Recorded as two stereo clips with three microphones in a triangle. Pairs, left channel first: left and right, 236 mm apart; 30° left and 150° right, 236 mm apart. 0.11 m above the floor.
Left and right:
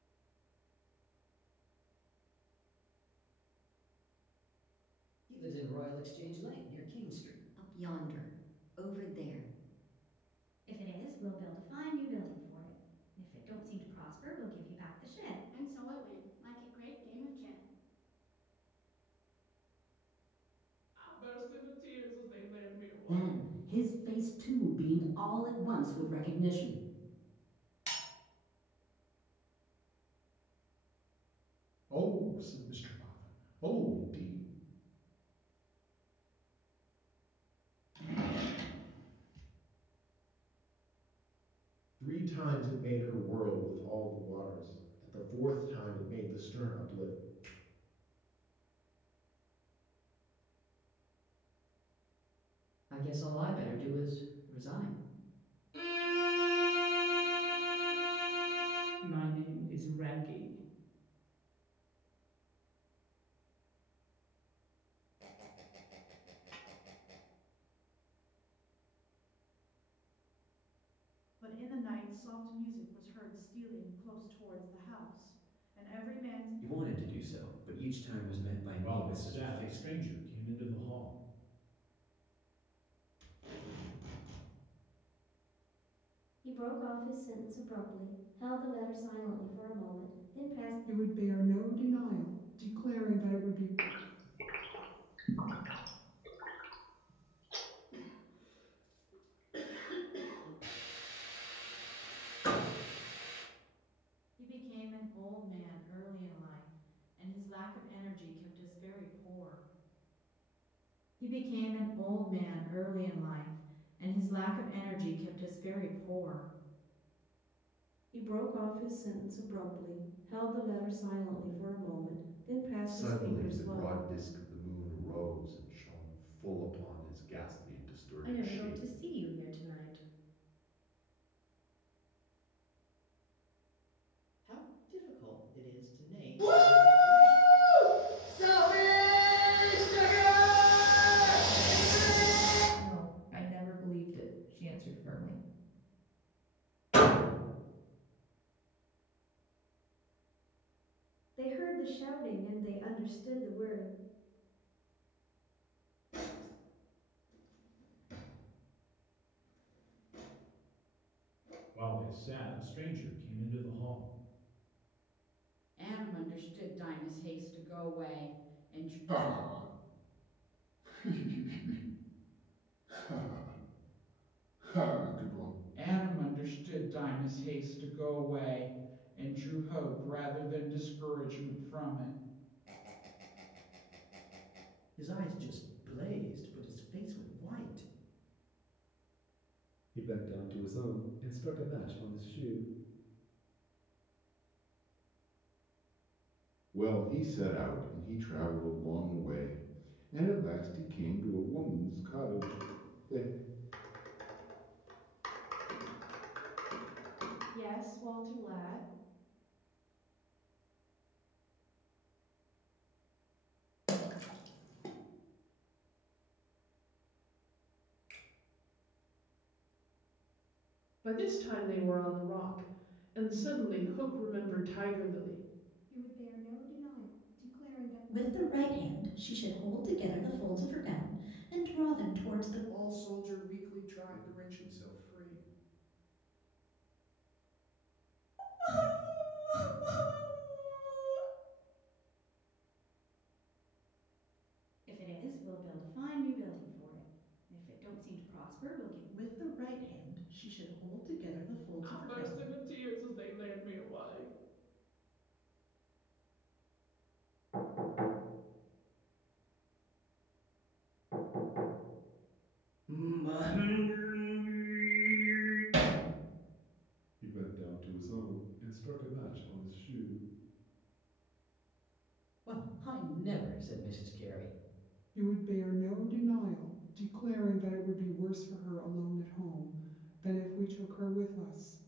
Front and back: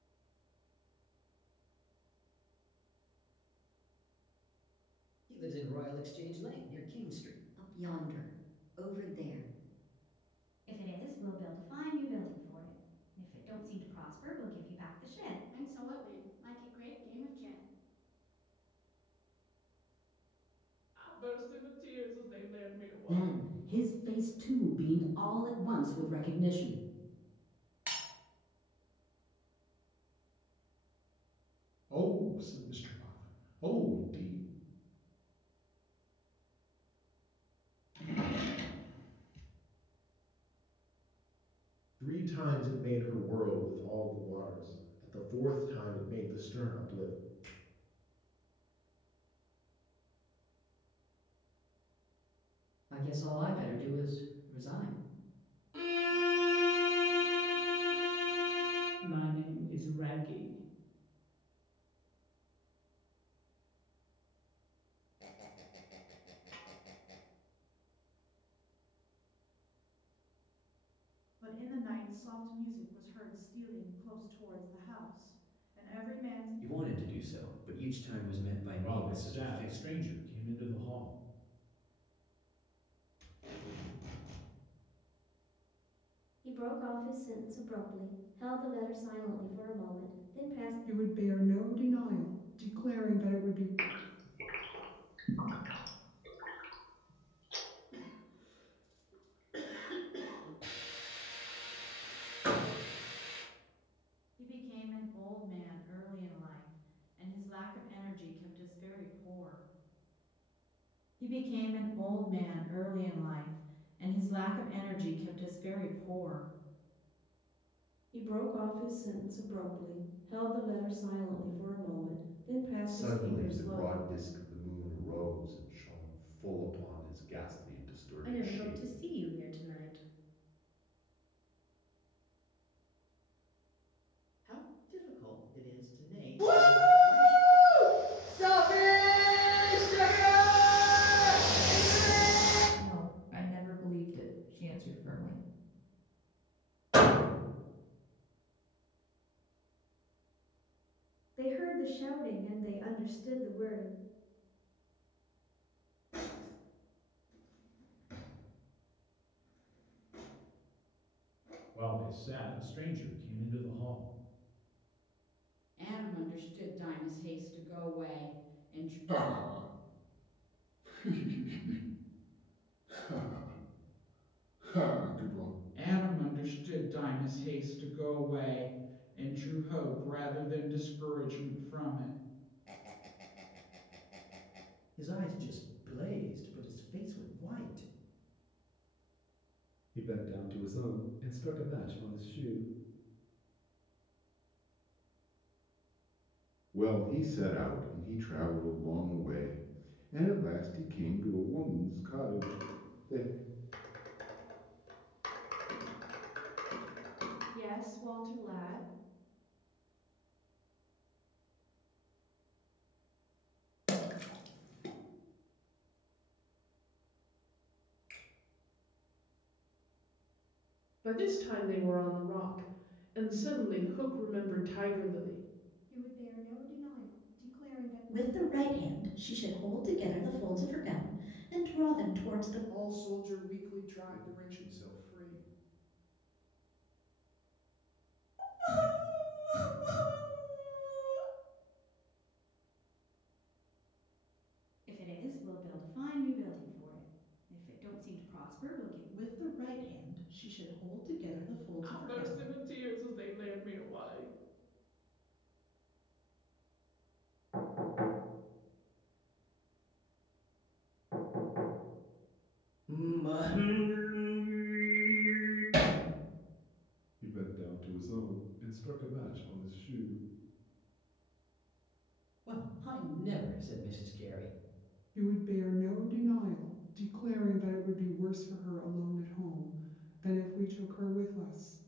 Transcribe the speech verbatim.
Up yonder. Over there. If it is, we'll build a fine new building for it. If it don't seem to prosper, we'll give you back the shed. Thanks a lot, Lynn. Like a great game of chess. I burst into tears as they led me away. Then, his face too beamed all at once with recognition. "Oh," said Mister Bob. "Oh, indeed." Three times it made her whirl with all the waters. At the fourth time it made the stern uplift. I guess all I better do is resign. My name is Raggy. But in the night soft music was heard stealing close towards the house, and every man's... He wanted to do so, but each time was met by me with such a fixed... a stranger came into the hall. He broke off his sentence abruptly, held the letter silently for a moment, then passed... He would bear no denial, declaring that it would be... He became an old man early in life, and his lack of energy kept us very poor. He became an old man early in life, and his lack of energy kept us very poor. He broke off his sentence abruptly, held the letter silently for a moment, then passed his fingers slowly. Suddenly the broad disk of the moon arose and shone full upon his ghastly and distorted shape. I never thought to see you here tonight. How difficult it is to name... Woo! Selfie sticker! No, I never believed it, she answered firmly. They heard the shouting and they understood the word. While they sat, a stranger came into the hall. Adam understood Dinah's haste to go away and... Adam understood Dinah's haste to go away and drew hope rather than discouragement from it. His eyes just blazed, but his face went white. He bent down to his own and struck a match on his shoe. Well, he set out, and he traveled a long way, and at last he came to a woman's cottage. They... Yes, Walter lad. By this time they were on the rock, and suddenly Hook remembered Tiger Lily. He would bear no denial, declaring that with the right hand she should hold together the folds of her gown and draw them towards the... Tall soldier weakly tried to wrench himself free. If it is, we'll build a fine new building for it. If it don't seem to prosper, we'll give... With the right hand she should hold together the folds I of her gown. I burst into tears as they led me away. He bent down to his own and struck a match on his shoe. Well, I never, said Missus Carey. He would bear no denial, declaring that it would be worse for her alone at home than if we took her with us.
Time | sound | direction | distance
5.3 | a man speaking | 125° left | 1.4 m
7.6 | a woman speaking | 170° left | 1.2 m
10.7 | a woman speaking | 100° right | 1.9 m
15.5 | a woman speaking | 155° left | 1.2 m
20.9 | a woman speaking | 75° right | 1.8 m
23.1 | a man speaking | 130° right | 1.1 m
27.9 | breaking glass | 130° left | 1.0 m
31.9 | a man speaking | 155° right | 1.3 m
38.0 | a drawer | 20° right | 0.8 m
42.0 | a man speaking | 80° right | 2.0 m
47.4 | a finger snap | 135° right | 1.9 m
52.9 | a woman speaking | 165° right | 1.4 m
55.7 | a violin | 130° left | 1.3 m
59.0 | a woman speaking | 90° right | 1.5 m
65.2 | a squeak | 35° right | 0.6 m
66.5 | a snare drum | straight behind | 1.3 m
71.4 | a woman speaking | 160° left | 1.2 m
76.6 | a man speaking | 130° right | 1.6 m
78.8 | a man speaking | 90° right | 1.8 m
83.2 | tape being pulled | 115° right | 1.3 m
86.4 | a woman speaking | 125° left | 1.8 m
90.9 | a woman speaking | 65° right | 1.1 m
93.8 | a gasp | 165° right | 0.9 m
97.9 | a cough | 110° left | 1.2 m
100.6 | a hiss | 100° right | 1.9 m
102.4 | a door slam | 140° left | 0.9 m
104.4 | a woman speaking | 100° left | 1.5 m
111.2 | a woman speaking | 40° left | 1.6 m
118.1 | a woman speaking | 95° right | 1.5 m
122.9 | a man speaking | 155° left | 1.7 m
128.2 | a woman speaking | 115° right | 1.2 m
134.4 | a man speaking | 95° left | 1.1 m
136.4 | a shout | 140° left | 1.3 m
142.8 | a woman speaking | 60° left | 1.5 m
146.9 | a door slam | 140° left | 1.5 m
151.4 | a woman speaking | 80° left | 1.2 m
156.1 | cutlery clinking | 100° left | 0.8 m
161.8 | a man speaking | 85° right | 1.8 m
165.8 | a woman speaking | 170° right | 1.3 m
169.1 | laughter | 135° right | 1.2 m
175.8 | a woman speaking | 65° right | 1.7 m
182.7 | a squeak | 55° right | 0.9 m
185.0 | a man speaking | 15° right | 1.2 m
189.9 | a man speaking | 55° left | 1.7 m
196.7 | a man speaking | 95° right | 1.1 m
202.4 | typing on a keyboard | 70° left | 0.9 m
207.5 | a woman speaking | 165° right | 1.6 m
213.9 | a splash | 20° left | 0.5 m
218.1 | a finger snap | 130° right | 1.3 m
221.0 | a woman speaking | 130° right | 1.7 m
225.9 | a woman speaking | 150° left | 1.9 m
228.1 | a woman speaking | 45° left | 1.2 m
232.7 | a man speaking | 160° left | 1.5 m
238.4 | crying | 40° left | 1.0 m
244.9 | a woman speaking | 120° right | 2.0 m
249.1 | a woman speaking | 20° left | 1.2 m
251.8 | a woman speaking | 115° left | 1.1 m
257.5 | knocking | 95° left | 1.6 m
262.9 | singing | 85° right | 1.0 m
265.7 | hammering | 105° right | 0.7 m
267.2 | a man speaking | 85° right | 1.9 m
272.5 | a man speaking | 170° left | 1.7 m
275.1 | a woman speaking | 100° right | 1.1 m